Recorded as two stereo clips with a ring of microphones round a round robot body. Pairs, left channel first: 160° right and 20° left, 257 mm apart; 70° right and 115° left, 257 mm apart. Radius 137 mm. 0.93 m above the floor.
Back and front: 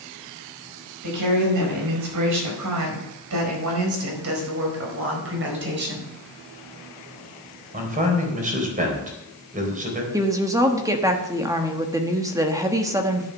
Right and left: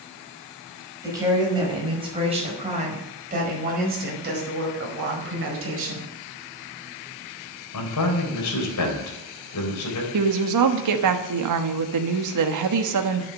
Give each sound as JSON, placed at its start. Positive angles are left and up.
{"t": 1.0, "sound": "a woman speaking", "azimuth_deg": 35, "distance_m": 5.5}
{"t": 7.7, "sound": "a man speaking", "azimuth_deg": -40, "distance_m": 4.0}
{"t": 10.1, "sound": "a woman speaking", "azimuth_deg": 100, "distance_m": 1.2}